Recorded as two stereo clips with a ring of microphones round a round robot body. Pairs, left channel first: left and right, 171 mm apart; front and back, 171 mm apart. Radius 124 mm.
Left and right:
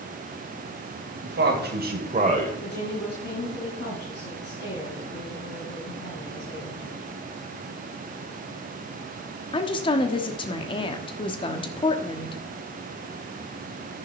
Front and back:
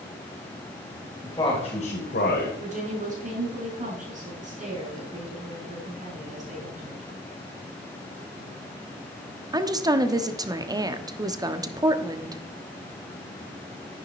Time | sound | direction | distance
1.2 | a man speaking | 80° right | 2.5 m
2.6 | a woman speaking | 135° left | 5.5 m
9.5 | a woman speaking | 130° left | 1.2 m